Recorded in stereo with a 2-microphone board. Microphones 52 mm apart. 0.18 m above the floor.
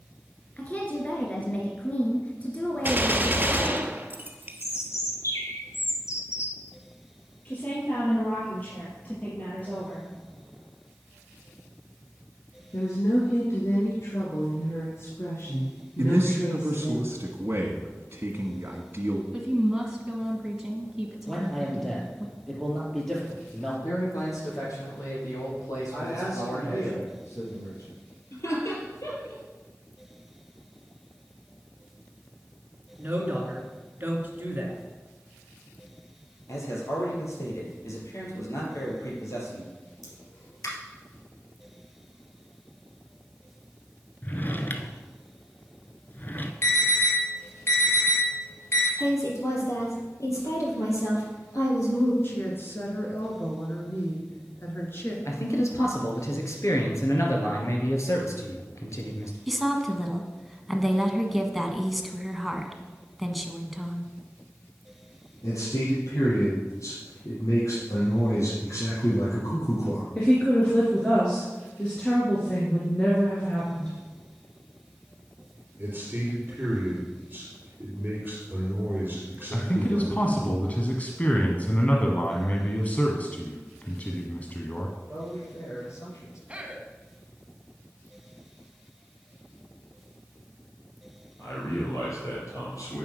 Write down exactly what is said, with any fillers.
I can't do better than to make it clean, to do away with it. To sit down in a rocking chair to think matters over. There was no hint of any trouble in her expression. In this universalistic way of taking the ideal... If you must go on preaching, keep it to When I am dead, it will not be difficult to melt. Mary glanced affectionately at the old place with I its power nation, said the virgin. No, daughter, don't do that. As has already been stated, his appearance was not very prepossessing. Hence it was that, in spite of myself, I was moved. She had set her elbow on her knee, and her chin. I think it is possible that his experience in another line may be of service to you, continued Mister She sobbed a little, and they let her give that ease to her heart. Then she went on. In stated periods, it makes a noise exactly like a cuckoo clock. If he could have lived with us, this terrible thing would never have happened. In stated periods, it makes a noise exactly. I think it is possible that his experience in another line may be of service to you, continued Mister York. Well, we fair assumptions. I realize that, Tom Swift.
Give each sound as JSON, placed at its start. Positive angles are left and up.
{"t": 0.6, "sound": "a woman speaking", "side_deg": 25, "distance_m": 2.0}
{"t": 2.9, "sound": "a gunshot", "side_deg": -30, "distance_m": 1.0}
{"t": 4.6, "sound": "a bird", "side_deg": 65, "distance_m": 1.6}
{"t": 7.5, "sound": "a woman speaking", "side_deg": 30, "distance_m": 4.0}
{"t": 12.7, "sound": "a woman speaking", "side_deg": 60, "distance_m": 2.0}
{"t": 16.0, "sound": "a man speaking", "side_deg": -40, "distance_m": 1.4}
{"t": 19.3, "sound": "a woman speaking", "side_deg": -5, "distance_m": 1.1}
{"t": 21.3, "sound": "a man speaking", "side_deg": 5, "distance_m": 4.0}
{"t": 23.8, "sound": "a man speaking", "side_deg": 65, "distance_m": 5.5}
{"t": 25.9, "sound": "a man speaking", "side_deg": 60, "distance_m": 5.0}
{"t": 28.3, "sound": "laughter", "side_deg": 60, "distance_m": 3.5}
{"t": 33.0, "sound": "a woman speaking", "side_deg": -35, "distance_m": 2.5}
{"t": 36.5, "sound": "a man speaking", "side_deg": 60, "distance_m": 3.5}
{"t": 40.0, "sound": "a pop", "side_deg": 70, "distance_m": 2.5}
{"t": 44.2, "sound": "a drawer", "side_deg": 35, "distance_m": 1.0}
{"t": 46.6, "sound": "an alarm", "side_deg": 50, "distance_m": 3.5}
{"t": 49.0, "sound": "a woman speaking", "side_deg": 70, "distance_m": 4.0}
{"t": 52.2, "sound": "a woman speaking", "side_deg": 40, "distance_m": 3.0}
{"t": 55.2, "sound": "a man speaking", "side_deg": 60, "distance_m": 2.5}
{"t": 59.5, "sound": "a woman speaking", "side_deg": 0, "distance_m": 1.3}
{"t": 65.4, "sound": "a man speaking", "side_deg": 70, "distance_m": 5.0}
{"t": 70.2, "sound": "a woman speaking", "side_deg": 20, "distance_m": 2.5}
{"t": 75.8, "sound": "a man speaking", "side_deg": -35, "distance_m": 3.5}
{"t": 79.5, "sound": "a man speaking", "side_deg": 25, "distance_m": 1.2}
{"t": 85.1, "sound": "a man speaking", "side_deg": 60, "distance_m": 4.5}
{"t": 86.5, "sound": "a man speaking", "side_deg": -20, "distance_m": 1.5}
{"t": 91.4, "sound": "a man speaking", "side_deg": 65, "distance_m": 4.0}